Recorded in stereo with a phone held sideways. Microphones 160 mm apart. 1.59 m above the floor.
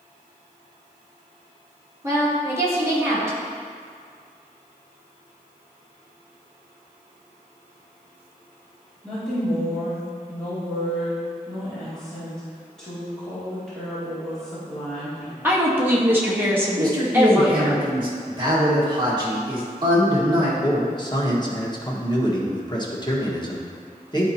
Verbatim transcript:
Well, I guess you may have it. Nothing more, no word, no accent, too cold, terrible, but sublime. I don't believe Mister Harrison Mister ever. Harrigan's Battle of Haji is undeniable science and its continuity with Presbyterianism. They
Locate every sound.
2.0 s a woman speaking: 20° right (ahead or behind), 2 m
9.0 s a woman speaking: 5° left (ahead or behind), 2.5 m
15.4 s a woman speaking: 15° right (ahead or behind), 1.3 m
16.8 s a man speaking: 30° right (ahead or behind), 1.5 m
20.6 s a man speaking: 30° left (ahead or behind), 1.3 m